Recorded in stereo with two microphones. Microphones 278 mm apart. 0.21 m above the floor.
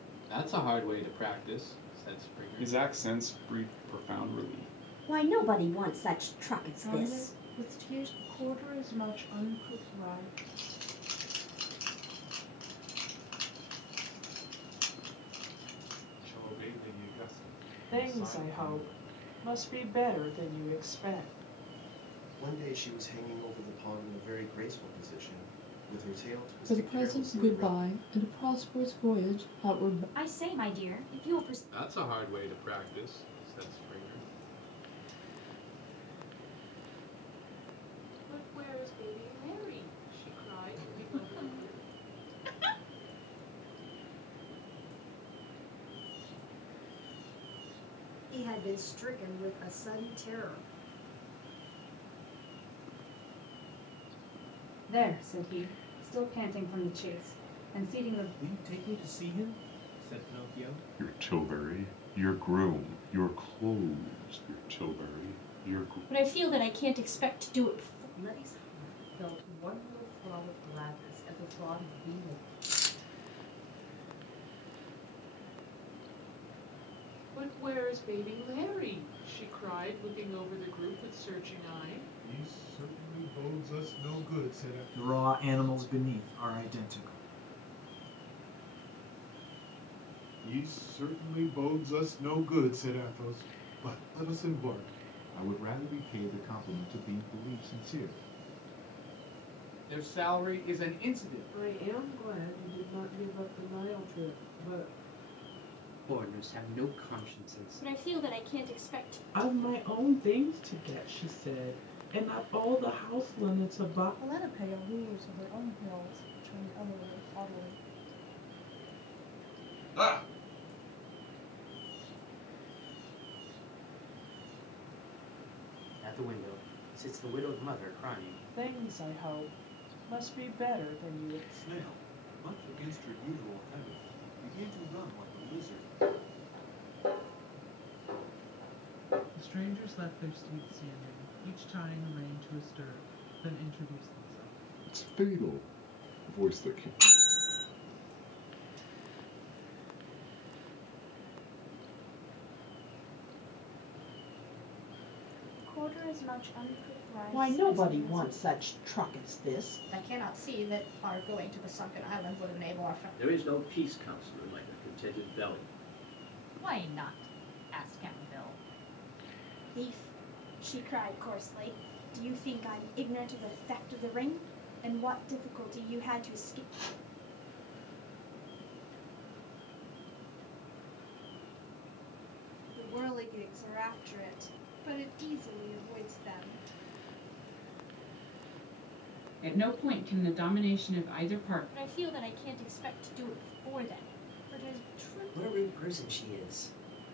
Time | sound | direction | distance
0.3 | a man speaking | 15° left (ahead or behind) | 1.4 m
2.6 | a man speaking | 25° right (ahead or behind) | 1.1 m
5.1 | a woman speaking | 10° left (ahead or behind) | 1.1 m
6.8 | a woman speaking | 10° right (ahead or behind) | 1.6 m
8.2 | a woman speaking | 25° right (ahead or behind) | 2 m
10.4 | keys jangling | 60° left (ahead or behind) | 1.9 m
16.2 | a man speaking | 20° left (ahead or behind) | 1.7 m
17.9 | a woman speaking | 15° right (ahead or behind) | 1.4 m
22.4 | a man speaking | 35° left (ahead or behind) | 1.7 m
26.7 | a woman speaking | 20° left (ahead or behind) | 1.0 m
30.1 | a woman speaking | 20° right (ahead or behind) | 1.5 m
31.7 | a man speaking | 50° right (ahead or behind) | 1.9 m
38.3 | a woman speaking | 10° right (ahead or behind) | 2.5 m
40.8 | a giggle | centre (ahead or behind) | 2.0 m
42.5 | a giggle | 60° left (ahead or behind) | 0.8 m
48.3 | a woman speaking | 5° right (ahead or behind) | 2.5 m
54.9 | a woman speaking | 15° left (ahead or behind) | 1.5 m
58.4 | a man speaking | 20° right (ahead or behind) | 1.7 m
61.0 | a man speaking | 5° right (ahead or behind) | 1.0 m
64.5 | a man speaking | 20° right (ahead or behind) | 1.0 m
66.1 | a woman speaking | 25° left (ahead or behind) | 1.2 m
68.2 | a woman speaking | 5° right (ahead or behind) | 2 m
72.6 | a dropped coin | 60° left (ahead or behind) | 1.1 m
77.3 | a woman speaking | 10° right (ahead or behind) | 2.5 m
82.2 | a man speaking | centre (ahead or behind) | 1.8 m
85.0 | a man speaking | 10° right (ahead or behind) | 2.5 m
90.4 | a man speaking | 10° right (ahead or behind) | 1.3 m
95.3 | a man speaking | 15° left (ahead or behind) | 1.8 m
99.9 | a man speaking | 20° left (ahead or behind) | 1.6 m
101.5 | a woman speaking | 10° left (ahead or behind) | 1.6 m
106.1 | a woman speaking | 40° right (ahead or behind) | 1.4 m
107.8 | a woman speaking | 5° left (ahead or behind) | 1.4 m
109.3 | a woman speaking | 45° right (ahead or behind) | 2.5 m
114.2 | a woman speaking | 10° right (ahead or behind) | 1.0 m
120.0 | a shout | centre (ahead or behind) | 2 m
126.0 | a man speaking | 10° right (ahead or behind) | 1.3 m
128.6 | a woman speaking | 15° right (ahead or behind) | 1.0 m
131.5 | a man speaking | 10° right (ahead or behind) | 1.9 m
136.0 | a snare drum | 40° right (ahead or behind) | 1.7 m
139.3 | a woman speaking | 50° right (ahead or behind) | 2.5 m
144.9 | a man speaking | 20° left (ahead or behind) | 1.0 m
147.0 | a bell | 10° right (ahead or behind) | 2 m
155.6 | a woman speaking | 10° left (ahead or behind) | 1.4 m
157.3 | a woman speaking | 20° left (ahead or behind) | 1.2 m
159.9 | a woman speaking | 30° right (ahead or behind) | 1.7 m
163.2 | a man speaking | 55° left (ahead or behind) | 1.5 m
166.6 | a woman speaking | 5° right (ahead or behind) | 1.5 m
169.8 | a woman speaking | 30° right (ahead or behind) | 1.2 m
176.7 | chopping | 20° right (ahead or behind) | 2.5 m
182.8 | a woman speaking | 30° right (ahead or behind) | 1.2 m
189.4 | a woman speaking | 40° right (ahead or behind) | 2 m
191.7 | a woman speaking | 5° left (ahead or behind) | 1.0 m
195.3 | a man speaking | 40° right (ahead or behind) | 2.5 m